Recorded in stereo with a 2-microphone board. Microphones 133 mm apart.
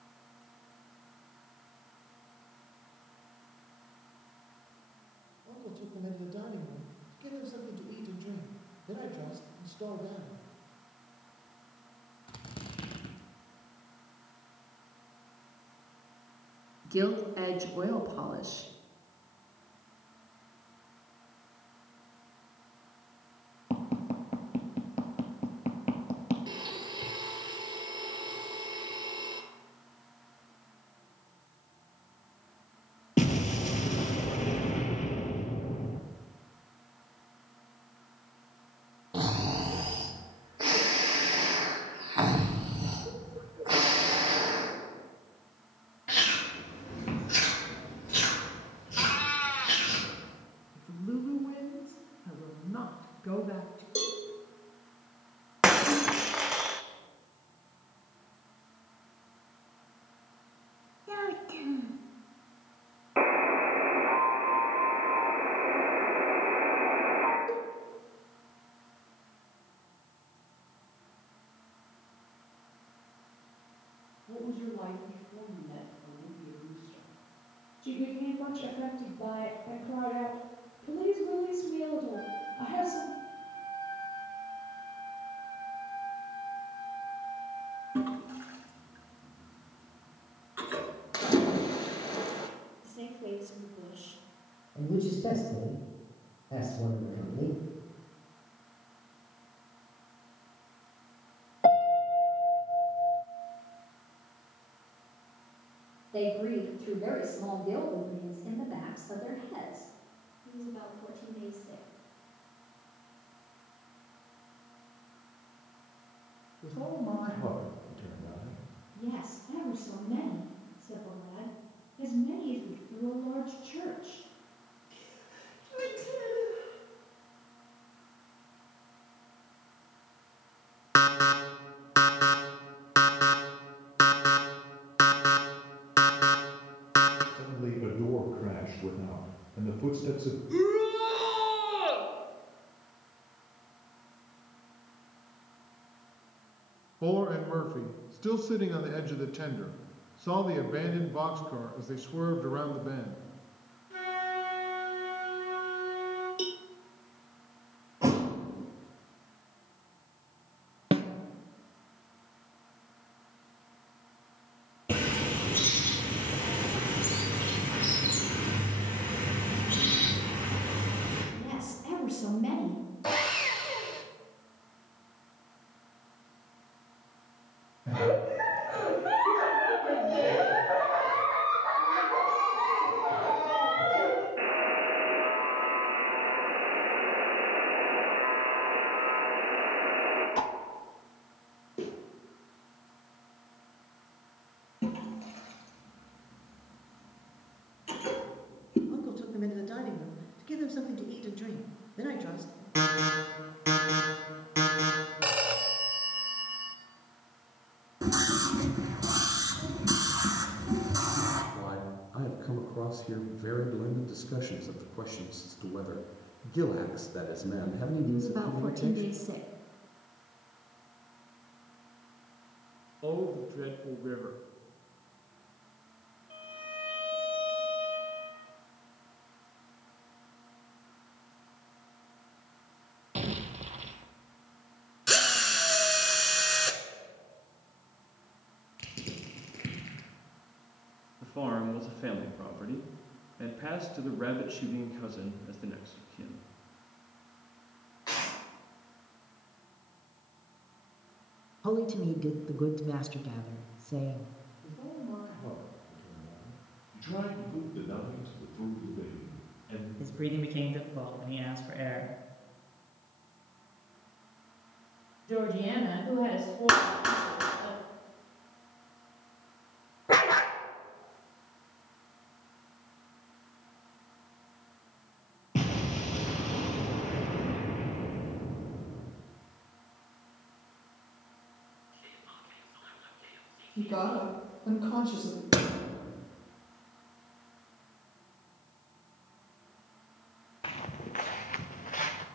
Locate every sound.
5.5 s a man speaking: 30° right (ahead or behind), 3 m
12.3 s a squeak: 40° left (ahead or behind), 0.9 m
16.9 s a woman speaking: 25° right (ahead or behind), 1.3 m
23.7 s tapping: 65° left (ahead or behind), 1.0 m
26.5 s a blender: 35° right (ahead or behind), 1.2 m
33.2 s an explosion: 70° left (ahead or behind), 1.0 m
39.1 s snoring: 35° right (ahead or behind), 1.9 m
46.1 s chewing: 70° left (ahead or behind), 5 m
49.0 s a cat meowing: 15° left (ahead or behind), 0.8 m
50.8 s a woman speaking: 15° left (ahead or behind), 1.6 m
54.0 s a cowbell: 60° left (ahead or behind), 3 m
55.6 s breaking glass: 5° right (ahead or behind), 0.6 m
61.1 s a child speaking: 20° right (ahead or behind), 0.9 m
63.2 s a buzzer: 5° right (ahead or behind), 1.5 m
67.5 s a cowbell: 30° left (ahead or behind), 1.3 m
74.3 s a woman speaking: 70° left (ahead or behind), 5.5 m
77.8 s a woman speaking: 45° left (ahead or behind), 5.5 m
82.1 s a trumpet: 30° left (ahead or behind), 4.5 m
88.0 s a toilet flushing: 15° right (ahead or behind), 1.2 m
91.1 s a splash: 30° left (ahead or behind), 1.3 m
92.8 s a woman speaking: 55° right (ahead or behind), 3 m
94.8 s a man speaking: 35° left (ahead or behind), 3.5 m
101.6 s a piano: 75° left (ahead or behind), 1.1 m
106.1 s a woman speaking: 5° left (ahead or behind), 4.5 m
110.5 s a woman speaking: 65° left (ahead or behind), 4.5 m
116.6 s a man speaking: 40° left (ahead or behind), 3.5 m
119.0 s a woman speaking: 40° left (ahead or behind), 4.5 m
124.9 s a sneeze: 80° left, 6 m
130.9 s an alarm: 25° left (ahead or behind), 0.9 m
137.3 s a man speaking: 15° left (ahead or behind), 2.5 m
140.5 s a shout: centre (ahead or behind), 1.6 m
147.0 s a man speaking: centre (ahead or behind), 1.1 m
153.9 s a flute: 75° left (ahead or behind), 3.5 m
156.4 s a cowbell: 60° left (ahead or behind), 0.7 m
158.0 s a thud: 25° right (ahead or behind), 1.6 m
160.9 s a snare drum: 50° right (ahead or behind), 0.7 m
164.9 s a bird: 15° left (ahead or behind), 2.5 m
171.3 s a woman speaking: 60° left (ahead or behind), 3 m
173.0 s sawing: 30° left (ahead or behind), 1.6 m
177.9 s a giggle: 5° left (ahead or behind), 3 m
184.4 s a buzzer: 30° right (ahead or behind), 3 m
190.4 s a whoosh: 40° left (ahead or behind), 0.6 m
191.8 s footsteps: 55° left (ahead or behind), 3 m
194.8 s a toilet flushing: 55° left (ahead or behind), 1.4 m
198.9 s a man speaking: 10° left (ahead or behind), 2 m
202.8 s an alarm: 20° right (ahead or behind), 4 m
205.2 s a phone ringing: 15° right (ahead or behind), 0.9 m
208.0 s a scream: 30° right (ahead or behind), 1.3 m
211.6 s a man speaking: 30° left (ahead or behind), 1.8 m
218.1 s a woman speaking: 25° right (ahead or behind), 1.4 m
223.0 s a man speaking: 20° right (ahead or behind), 1.2 m
226.3 s a violin: 45° left (ahead or behind), 0.9 m
233.2 s an explosion: 60° right (ahead or behind), 0.6 m
235.1 s a drill: centre (ahead or behind), 0.8 m
238.8 s crushing: 20° left (ahead or behind), 2.5 m
241.2 s a man speaking: 10° right (ahead or behind), 1.2 m
248.1 s a dropped coin: 30° left (ahead or behind), 5 m
251.6 s a man speaking: 5° left (ahead or behind), 1.1 m
254.6 s a man speaking: 35° left (ahead or behind), 2.5 m
256.9 s a man speaking: 70° left (ahead or behind), 5.5 m
260.0 s a man speaking: 20° right (ahead or behind), 2.5 m
265.3 s a woman speaking: 65° left (ahead or behind), 6.5 m
266.7 s a clap: 5° right (ahead or behind), 1.6 m
270.1 s a dog barking: 30° left (ahead or behind), 0.7 m
275.6 s an explosion: 65° left (ahead or behind), 2.0 m
281.9 s whispering: 15° right (ahead or behind), 1.6 m
283.8 s a woman speaking: 35° left (ahead or behind), 4 m
285.5 s a door slam: 30° right (ahead or behind), 1.9 m
290.6 s footsteps: 45° left (ahead or behind), 0.6 m; by 292.2 s 70° left (ahead or behind), 1.3 m